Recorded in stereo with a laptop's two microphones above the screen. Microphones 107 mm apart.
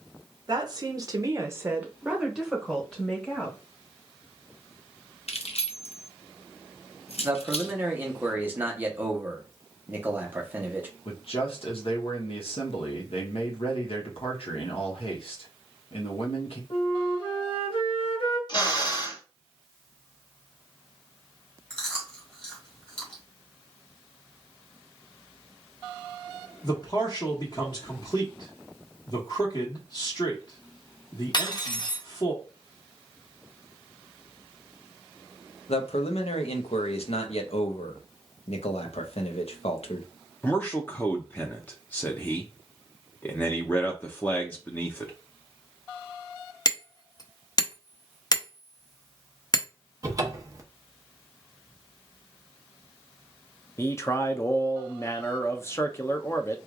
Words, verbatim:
That seems to me, I said, rather difficult to make out. The preliminary inquiry is not yet over, Nikolai Parfenovitch. But just as they were in the assembly, they made ready their departure in all haste. And the women came... The partial becomes complete, the crooked straight, the empty full. The preliminary inquiry is not yet over, Nikolai Parfenovitch faltered. Commercial code pennant, said he, and then he read out the flags beneath it. He tried all manner of circular orbit,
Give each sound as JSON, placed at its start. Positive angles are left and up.
{"t": 0.5, "sound": "a woman speaking", "side_deg": -40, "distance_m": 0.9}
{"t": 5.3, "sound": "keys jangling", "side_deg": 75, "distance_m": 0.5}
{"t": 7.2, "sound": "a man speaking", "side_deg": -15, "distance_m": 0.9}
{"t": 11.1, "sound": "a man speaking", "side_deg": 60, "distance_m": 1.1}
{"t": 16.7, "sound": "a flute", "side_deg": 60, "distance_m": 1.3}
{"t": 18.5, "sound": "a drill", "side_deg": 40, "distance_m": 1.6}
{"t": 21.7, "sound": "chewing", "side_deg": 10, "distance_m": 1.7}
{"t": 26.6, "sound": "a man speaking", "side_deg": 40, "distance_m": 1.3}
{"t": 31.3, "sound": "cutlery clinking", "side_deg": 45, "distance_m": 0.6}
{"t": 35.7, "sound": "a man speaking", "side_deg": 75, "distance_m": 0.7}
{"t": 40.4, "sound": "a man speaking", "side_deg": 15, "distance_m": 0.6}
{"t": 46.6, "sound": "hammering", "side_deg": 40, "distance_m": 0.6}
{"t": 50.0, "sound": "a cupboard door", "side_deg": -30, "distance_m": 0.7}
{"t": 53.8, "sound": "a man speaking", "side_deg": 25, "distance_m": 0.6}